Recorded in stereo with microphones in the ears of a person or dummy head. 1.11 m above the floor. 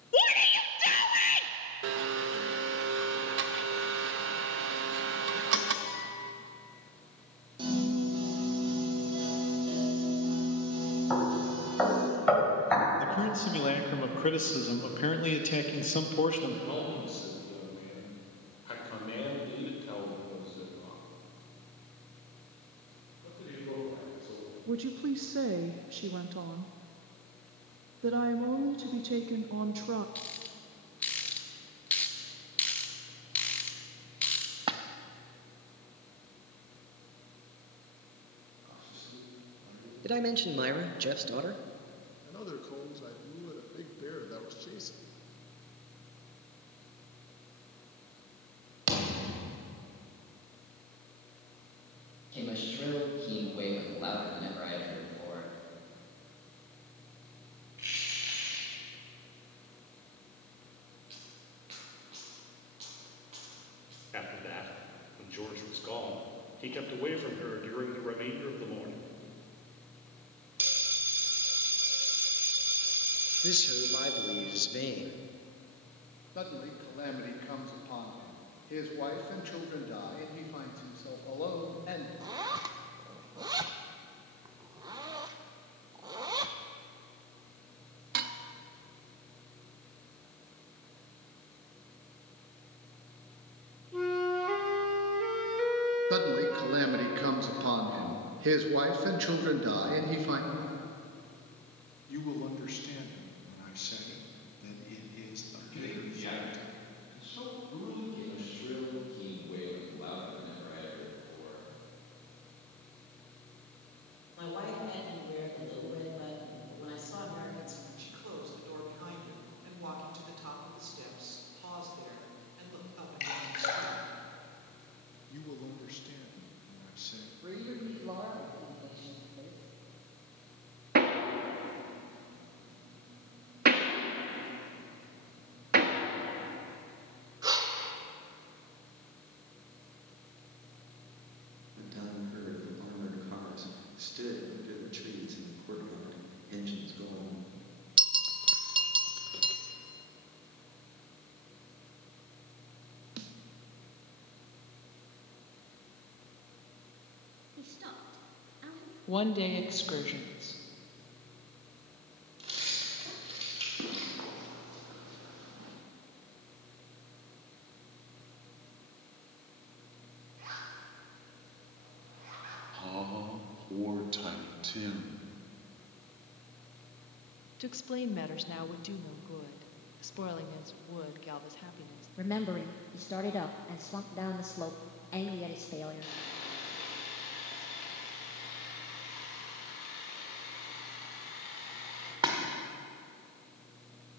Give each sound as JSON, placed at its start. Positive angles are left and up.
{"t": 0.1, "sound": "a shout", "side_deg": 40, "distance_m": 0.6}
{"t": 1.8, "sound": "a blender", "side_deg": -60, "distance_m": 0.5}
{"t": 5.8, "sound": "a guitar", "side_deg": -60, "distance_m": 2.0}
{"t": 7.6, "sound": "a piano", "side_deg": -25, "distance_m": 3.0}
{"t": 11.1, "sound": "knocking", "side_deg": 10, "distance_m": 6.0}
{"t": 13.0, "sound": "a man speaking", "side_deg": 35, "distance_m": 1.1}
{"t": 16.6, "sound": "a man speaking", "side_deg": 30, "distance_m": 3.5}
{"t": 23.2, "sound": "a man speaking", "side_deg": 70, "distance_m": 4.0}
{"t": 24.7, "sound": "a woman speaking", "side_deg": -60, "distance_m": 0.5}
{"t": 30.1, "sound": "a rattle", "side_deg": 10, "distance_m": 1.2}
{"t": 34.7, "sound": "a splash", "side_deg": -30, "distance_m": 0.5}
{"t": 38.6, "sound": "a man speaking", "side_deg": -40, "distance_m": 4.5}
{"t": 40.0, "sound": "a man speaking", "side_deg": -45, "distance_m": 0.8}
{"t": 42.2, "sound": "a man speaking", "side_deg": 20, "distance_m": 1.4}
{"t": 48.9, "sound": "a thud", "side_deg": -65, "distance_m": 2.5}
{"t": 52.3, "sound": "a man speaking", "side_deg": 10, "distance_m": 5.0}
{"t": 57.8, "sound": "keys jangling", "side_deg": -15, "distance_m": 4.5}
{"t": 61.1, "sound": "a dropped coin", "side_deg": -30, "distance_m": 7.0}
{"t": 64.1, "sound": "a man speaking", "side_deg": 10, "distance_m": 3.0}
{"t": 70.6, "sound": "a bell", "side_deg": -10, "distance_m": 0.7}
{"t": 73.4, "sound": "a man speaking", "side_deg": 45, "distance_m": 0.9}
{"t": 76.3, "sound": "a man speaking", "side_deg": 45, "distance_m": 1.9}
{"t": 82.2, "sound": "a zipper", "side_deg": -20, "distance_m": 0.6}
{"t": 88.1, "sound": "dishes clattering", "side_deg": -50, "distance_m": 0.7}
{"t": 93.9, "sound": "a flute", "side_deg": 0, "distance_m": 2.0}
{"t": 96.1, "sound": "a man speaking", "side_deg": -65, "distance_m": 1.6}
{"t": 102.1, "sound": "a man speaking", "side_deg": 50, "distance_m": 2.0}
{"t": 105.6, "sound": "a man speaking", "side_deg": 30, "distance_m": 7.5}
{"t": 108.1, "sound": "a man speaking", "side_deg": 50, "distance_m": 2.5}
{"t": 114.4, "sound": "a woman speaking", "side_deg": 65, "distance_m": 5.5}
{"t": 118.0, "sound": "a man speaking", "side_deg": -85, "distance_m": 3.0}
{"t": 123.2, "sound": "dripping", "side_deg": 45, "distance_m": 2.5}
{"t": 125.3, "sound": "a man speaking", "side_deg": 45, "distance_m": 1.2}
{"t": 127.4, "sound": "a man speaking", "side_deg": -25, "distance_m": 1.7}
{"t": 130.9, "sound": "hammering", "side_deg": -50, "distance_m": 1.0}
{"t": 137.4, "sound": "breathing", "side_deg": -20, "distance_m": 1.1}
{"t": 141.8, "sound": "a man speaking", "side_deg": -55, "distance_m": 3.5}
{"t": 148.0, "sound": "a bell", "side_deg": -25, "distance_m": 0.7}
{"t": 153.2, "sound": "a snare drum", "side_deg": -80, "distance_m": 0.9}
{"t": 157.6, "sound": "a woman speaking", "side_deg": -55, "distance_m": 2.0}
{"t": 159.1, "sound": "a woman speaking", "side_deg": 30, "distance_m": 1.0}
{"t": 162.4, "sound": "keys jangling", "side_deg": -35, "distance_m": 1.9}
{"t": 163.8, "sound": "running footsteps", "side_deg": -70, "distance_m": 3.5}
{"t": 170.4, "sound": "a zipper", "side_deg": -45, "distance_m": 3.5}
{"t": 172.7, "sound": "a man speaking", "side_deg": -25, "distance_m": 1.5}
{"t": 177.6, "sound": "a woman speaking", "side_deg": 65, "distance_m": 0.9}
{"t": 182.2, "sound": "a woman speaking", "side_deg": 20, "distance_m": 0.8}
{"t": 186.0, "sound": "sawing", "side_deg": 45, "distance_m": 4.5}
{"t": 192.2, "sound": "a splash", "side_deg": -25, "distance_m": 1.5}